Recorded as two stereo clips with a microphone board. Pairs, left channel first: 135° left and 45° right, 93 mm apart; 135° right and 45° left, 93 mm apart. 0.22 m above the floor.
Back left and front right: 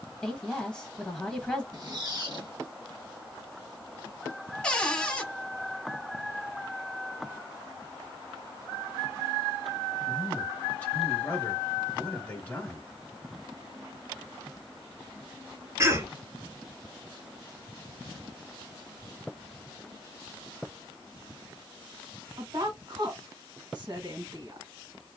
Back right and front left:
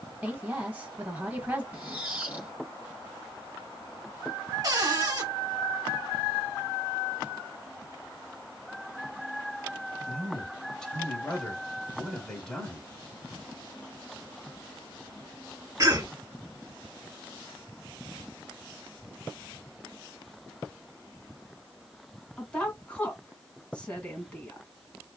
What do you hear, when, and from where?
0.2 s a woman speaking: 75° left, 1.0 m
1.7 s a squeak: 20° right, 1.2 m
4.6 s a cupboard door: 60° left, 1.0 m
10.1 s a man speaking: 155° left, 1.0 m
15.8 s a cough: 5° left, 1.8 m
22.4 s a woman speaking: 60° right, 1.8 m